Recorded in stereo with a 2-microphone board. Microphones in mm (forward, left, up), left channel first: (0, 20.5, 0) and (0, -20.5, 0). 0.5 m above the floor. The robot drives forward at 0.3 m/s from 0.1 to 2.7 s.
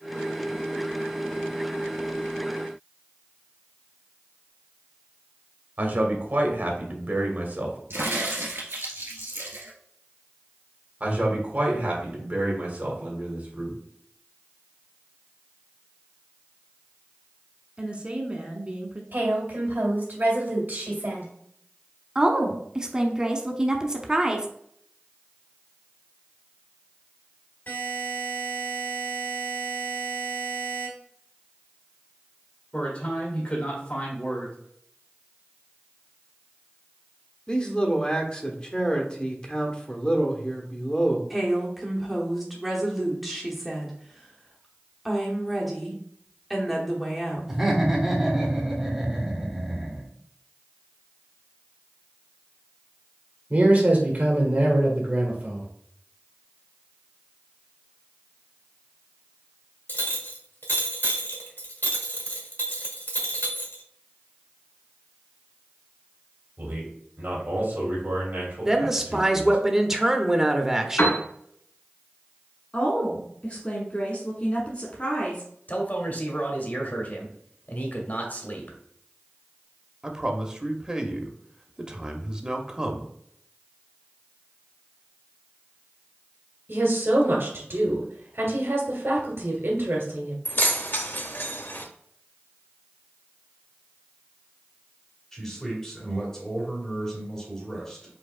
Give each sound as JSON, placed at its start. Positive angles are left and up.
{"t": 5.8, "sound": "a man speaking", "side_deg": -50, "distance_m": 1.2}
{"t": 7.9, "sound": "a crack", "side_deg": -80, "distance_m": 1.7}
{"t": 11.0, "sound": "a man speaking", "side_deg": -45, "distance_m": 1.8}
{"t": 17.8, "sound": "a woman speaking", "side_deg": -30, "distance_m": 0.9}
{"t": 19.1, "sound": "a woman speaking", "side_deg": -50, "distance_m": 2.5}
{"t": 22.1, "sound": "a woman speaking", "side_deg": -15, "distance_m": 0.7}
{"t": 27.7, "sound": "a buzzer", "side_deg": 55, "distance_m": 2.5}
{"t": 32.7, "sound": "a man speaking", "side_deg": 35, "distance_m": 1.8}
{"t": 37.5, "sound": "a man speaking", "side_deg": 25, "distance_m": 1.0}
{"t": 41.3, "sound": "a woman speaking", "side_deg": 0, "distance_m": 1.0}
{"t": 47.5, "sound": "laughter", "side_deg": -10, "distance_m": 1.4}
{"t": 53.5, "sound": "a man speaking", "side_deg": -40, "distance_m": 1.2}
{"t": 59.9, "sound": "a clink", "side_deg": 55, "distance_m": 1.1}
{"t": 66.6, "sound": "a man speaking", "side_deg": -55, "distance_m": 2.0}
{"t": 68.7, "sound": "a woman speaking", "side_deg": -10, "distance_m": 0.6}
{"t": 71.0, "sound": "a piano", "side_deg": 65, "distance_m": 1.4}
{"t": 72.7, "sound": "a woman speaking", "side_deg": 35, "distance_m": 1.1}
{"t": 75.7, "sound": "a man speaking", "side_deg": 50, "distance_m": 1.3}
{"t": 80.0, "sound": "a man speaking", "side_deg": -20, "distance_m": 0.7}
{"t": 86.7, "sound": "a woman speaking", "side_deg": -70, "distance_m": 2.0}
{"t": 90.5, "sound": "keys jangling", "side_deg": 65, "distance_m": 0.8}
{"t": 95.3, "sound": "a man speaking", "side_deg": 15, "distance_m": 2.0}